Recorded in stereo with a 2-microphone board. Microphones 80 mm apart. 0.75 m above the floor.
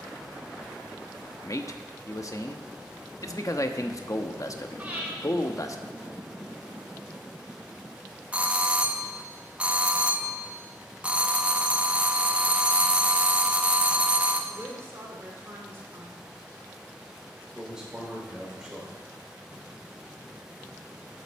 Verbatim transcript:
Mate, you were saying? It's because I think it's gold dust of you. Gold dust. What was farmer have for sale?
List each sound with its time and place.
1.4 s a man speaking: 45° left (ahead or behind), 0.9 m
4.8 s breathing: 20° right (ahead or behind), 2.5 m
8.3 s a doorbell: 15° right (ahead or behind), 1.0 m
14.5 s a woman speaking: 35° right (ahead or behind), 2.5 m
17.6 s a man speaking: 10° right (ahead or behind), 3.5 m